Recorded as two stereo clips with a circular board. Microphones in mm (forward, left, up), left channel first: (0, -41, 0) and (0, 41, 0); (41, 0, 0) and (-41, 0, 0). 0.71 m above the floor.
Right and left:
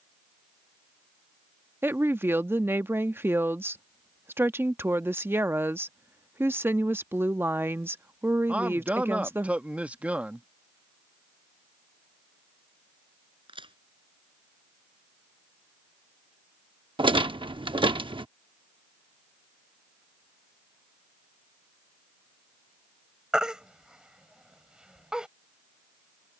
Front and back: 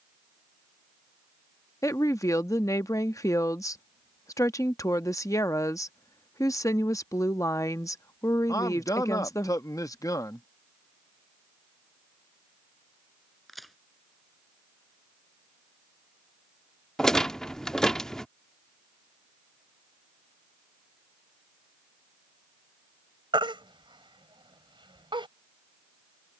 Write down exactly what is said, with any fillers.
It revealed the neighboring fields, stretching toward the Sierras, whose sinuous blue lines were relieved I'm done against up the toting this gun.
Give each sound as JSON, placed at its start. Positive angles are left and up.
{"t": 1.8, "sound": "a woman speaking", "azimuth_deg": 35}
{"t": 8.5, "sound": "a man speaking", "azimuth_deg": 25}
{"t": 13.5, "sound": "a crack", "azimuth_deg": 90}
{"t": 17.0, "sound": "a rattle", "azimuth_deg": 85}
{"t": 23.3, "sound": "a baby crying", "azimuth_deg": 170}